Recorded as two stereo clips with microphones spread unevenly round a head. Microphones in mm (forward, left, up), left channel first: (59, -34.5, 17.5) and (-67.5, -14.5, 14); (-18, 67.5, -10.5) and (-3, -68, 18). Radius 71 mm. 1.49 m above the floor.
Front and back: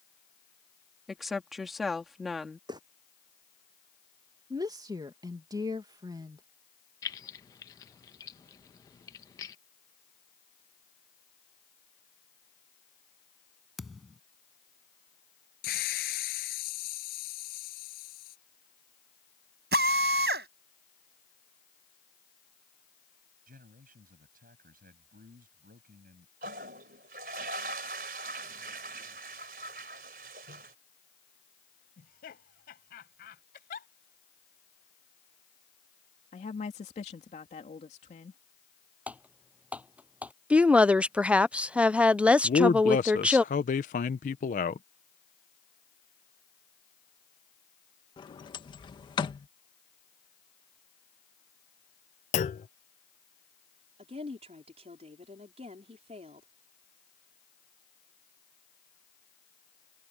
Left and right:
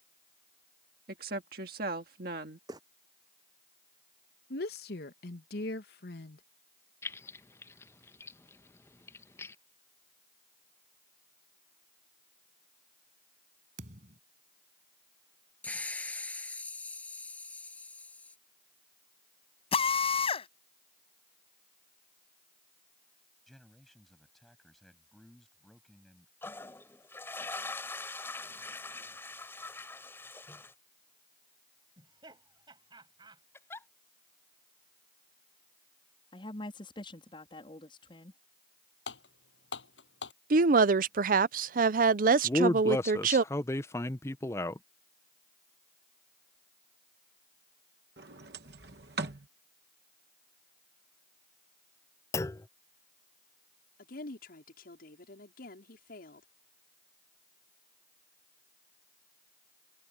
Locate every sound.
1.1 s a woman speaking: 100° right
2.7 s footsteps: 135° right
4.5 s a woman speaking: 105° left
7.0 s keys jangling: 20° left
13.8 s a thud: 100° right
15.6 s a hiss: 10° left
19.7 s a drill: 150° left
23.5 s a man speaking: 170° right
26.4 s a toilet flushing: 175° left
32.0 s laughter: 20° right
33.5 s a giggle: 20° left
36.3 s a woman speaking: 40° left
39.1 s typing on a keyboard: 90° left
40.5 s a woman speaking: 110° right
42.4 s a man speaking: 25° left
48.2 s a sliding door: 65° right
52.3 s a clunk: 30° left
54.0 s a woman speaking: 120° left